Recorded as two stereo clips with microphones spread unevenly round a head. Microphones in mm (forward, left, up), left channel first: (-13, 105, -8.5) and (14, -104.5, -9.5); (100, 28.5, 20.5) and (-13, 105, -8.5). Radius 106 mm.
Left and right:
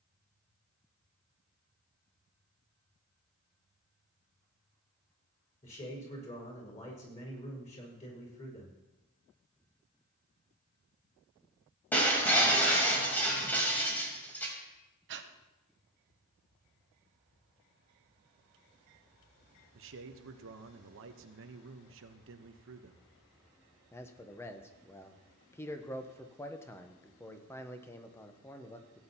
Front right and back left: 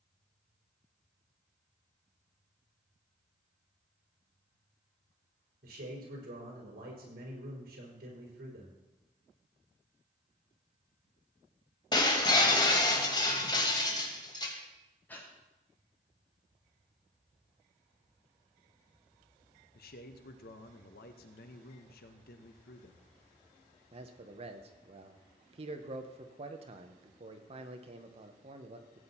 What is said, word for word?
The shades were drawn and the lights in many rooms shone dimly through them. The shades were drawn and the lights in many rooms shone dimly through them. As for the reds, well, Peter groped for quite a time before he finally came upon a formula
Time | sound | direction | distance
5.6 | a man speaking | 155° left | 4 m
11.9 | breaking glass | 15° left | 2.5 m
15.1 | breathing | 120° right | 0.7 m
19.8 | a man speaking | 50° right | 0.9 m
23.9 | a man speaking | 175° left | 0.8 m